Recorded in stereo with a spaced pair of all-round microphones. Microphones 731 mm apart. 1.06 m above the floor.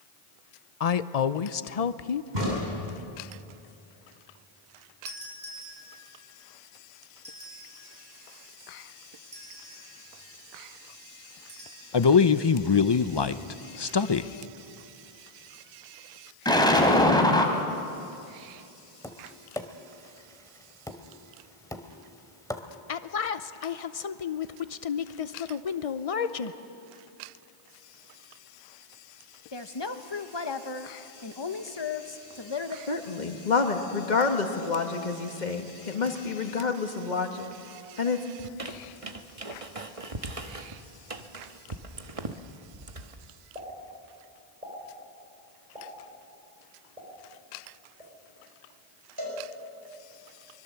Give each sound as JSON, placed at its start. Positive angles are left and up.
{"t": 0.8, "sound": "a woman speaking", "side_deg": 60, "distance_m": 0.7}
{"t": 2.3, "sound": "a crack", "side_deg": -90, "distance_m": 7.0}
{"t": 5.0, "sound": "a doorbell", "side_deg": -15, "distance_m": 6.5}
{"t": 11.9, "sound": "a man speaking", "side_deg": 35, "distance_m": 0.7}
{"t": 16.4, "sound": "an explosion", "side_deg": 5, "distance_m": 2.5}
{"t": 19.0, "sound": "tapping", "side_deg": 5, "distance_m": 1.3}
{"t": 22.9, "sound": "a man speaking", "side_deg": 50, "distance_m": 0.7}
{"t": 29.5, "sound": "a woman speaking", "side_deg": 35, "distance_m": 1.0}
{"t": 32.9, "sound": "a woman speaking", "side_deg": 80, "distance_m": 1.7}
{"t": 38.4, "sound": "a squeak", "side_deg": -50, "distance_m": 1.1}
{"t": 43.5, "sound": "a pop", "side_deg": -60, "distance_m": 5.5}
{"t": 49.2, "sound": "a cowbell", "side_deg": -30, "distance_m": 6.0}